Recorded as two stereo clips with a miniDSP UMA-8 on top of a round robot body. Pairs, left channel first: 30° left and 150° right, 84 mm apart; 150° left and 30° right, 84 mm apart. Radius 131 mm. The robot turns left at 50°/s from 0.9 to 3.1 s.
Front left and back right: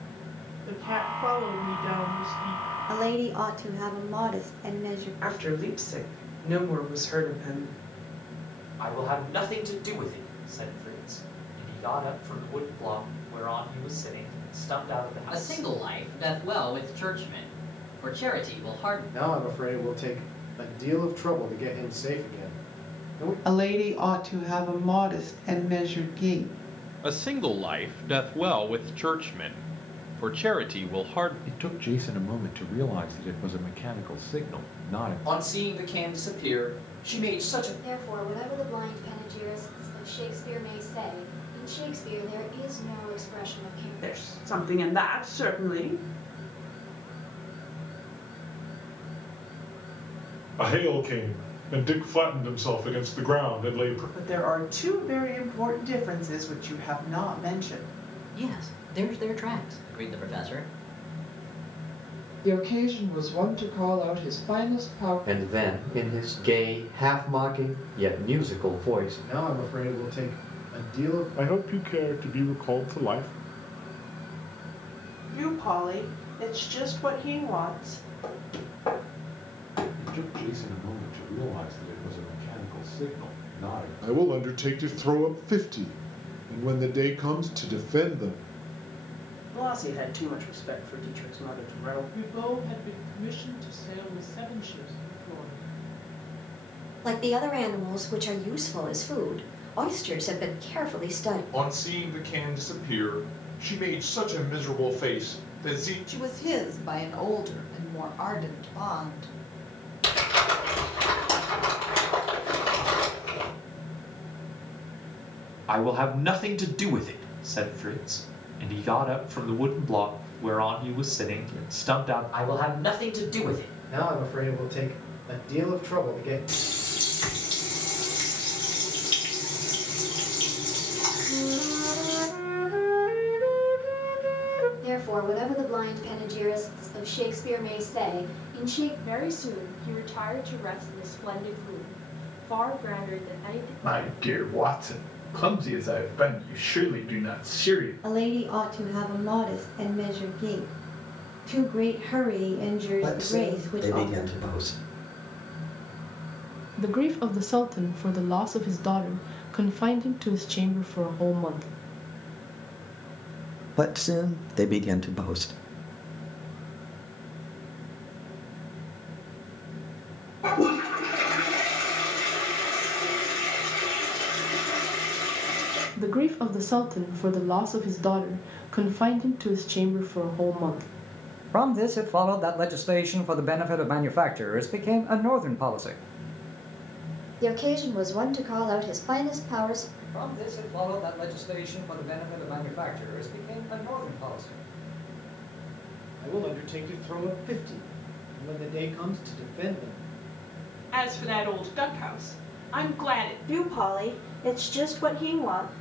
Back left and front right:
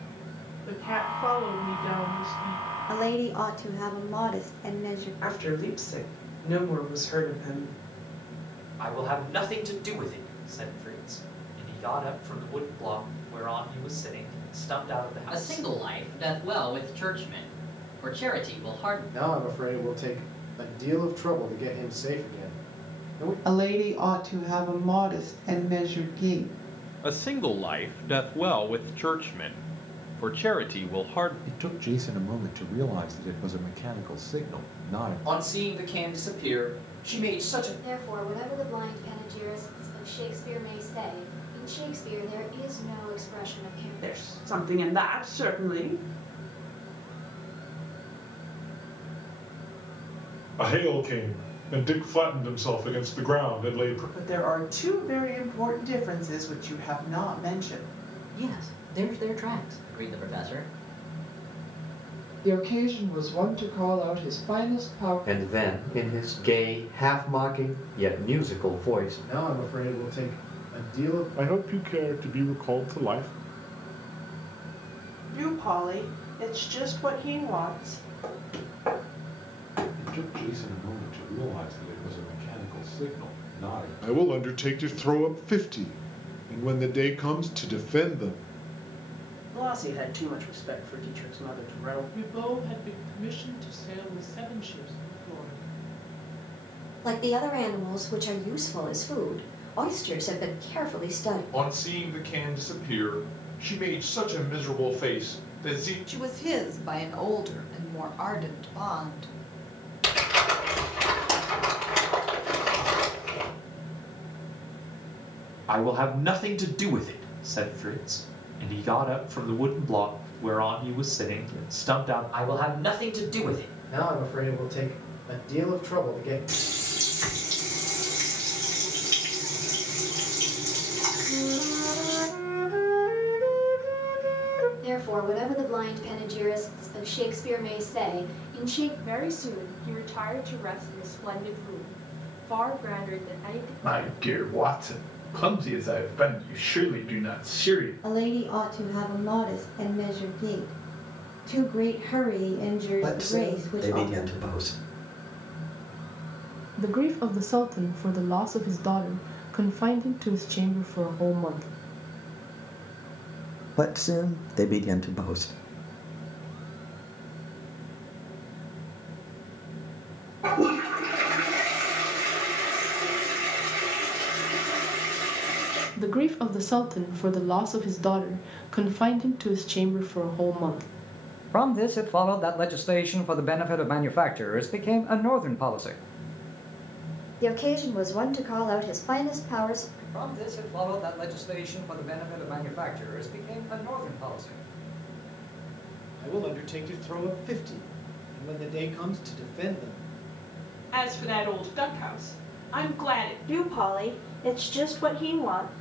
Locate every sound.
0.7 s a woman speaking: 155° right, 1.4 m; by 2.6 s 120° left, 1.4 m
2.9 s a woman speaking: 170° right, 0.9 m; by 5.1 s straight behind, 0.9 m
5.2 s a woman speaking: 110° left, 2.5 m
8.8 s a man speaking: 55° left, 3 m
15.3 s a man speaking: 70° left, 3 m
19.1 s a man speaking: 15° right, 1.5 m
23.4 s a woman speaking: 55° right, 1.2 m
27.0 s a man speaking: 160° left, 0.5 m
31.5 s a man speaking: 30° right, 0.7 m
35.2 s a man speaking: 5° left, 2.5 m
37.8 s a woman speaking: straight ahead, 2.5 m
44.0 s a woman speaking: 15° right, 1.4 m
50.6 s a man speaking: 90° left, 2 m
54.1 s a woman speaking: 95° left, 1.9 m
58.4 s a man speaking: 60° right, 1.1 m
62.4 s a woman speaking: 5° right, 3 m
65.3 s a man speaking: 165° right, 0.9 m
69.3 s a man speaking: 105° left, 1.5 m
71.3 s a man speaking: 5° right, 0.7 m
75.3 s a woman speaking: straight ahead, 1.7 m
78.2 s knocking: 35° left, 1.4 m
80.0 s a man speaking: 70° left, 1.5 m
84.0 s a man speaking: 130° right, 0.8 m
89.5 s a woman speaking: 5° right, 1.6 m
92.1 s a woman speaking: 60° left, 1.7 m
97.0 s a woman speaking: 115° left, 1.9 m
101.5 s a man speaking: 85° left, 1.8 m
106.1 s a woman speaking: 60° left, 1.3 m
110.0 s crumpling: 55° left, 3 m
115.7 s a man speaking: 65° right, 1.1 m
122.3 s a man speaking: 5° left, 2.5 m
123.9 s a man speaking: 95° left, 2.5 m
126.5 s a running tap: 20° left, 1.8 m
131.3 s a flute: 85° right, 0.6 m
134.8 s a woman speaking: 70° left, 3 m
139.0 s a woman speaking: 25° left, 2.5 m
143.8 s a man speaking: 55° left, 1.9 m
148.0 s a woman speaking: 130° left, 1.7 m
153.0 s a man speaking: 60° left, 3 m
156.8 s a woman speaking: 70° right, 0.8 m
163.8 s a man speaking: 120° left, 0.6 m
170.4 s a toilet flushing: 15° left, 2.5 m
176.0 s a woman speaking: 110° right, 0.9 m
181.5 s a man speaking: 160° right, 0.6 m
187.4 s a woman speaking: 165° right, 0.9 m
190.1 s a man speaking: 55° left, 1.8 m
196.2 s a man speaking: 115° right, 1.3 m
200.9 s a woman speaking: 95° left, 2.5 m
203.5 s a woman speaking: 80° left, 2.5 m